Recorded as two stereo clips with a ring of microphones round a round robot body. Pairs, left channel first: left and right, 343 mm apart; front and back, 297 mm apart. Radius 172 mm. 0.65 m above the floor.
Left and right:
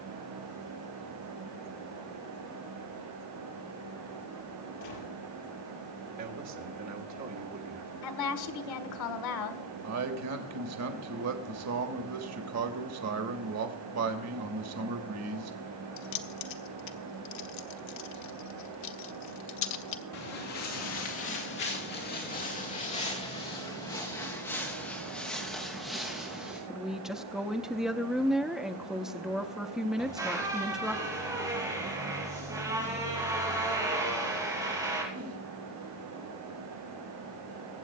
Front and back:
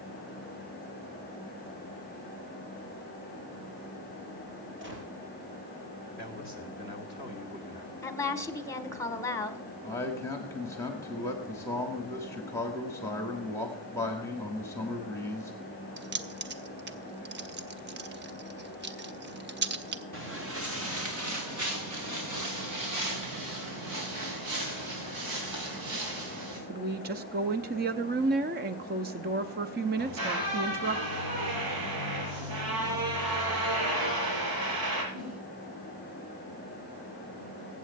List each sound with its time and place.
4.8 s a gunshot: 130° left, 4.5 m
6.2 s a man speaking: 120° right, 1.4 m
8.0 s a woman speaking: 80° left, 1.8 m
9.8 s a man speaking: 75° right, 1.3 m
16.0 s keys jangling: 130° left, 1.0 m
20.1 s footsteps: 130° left, 2.5 m; by 26.6 s straight behind, 5 m
26.7 s a woman speaking: 175° right, 0.7 m
30.0 s a squeak: 170° right, 5 m
35.1 s a whoosh: 125° right, 6 m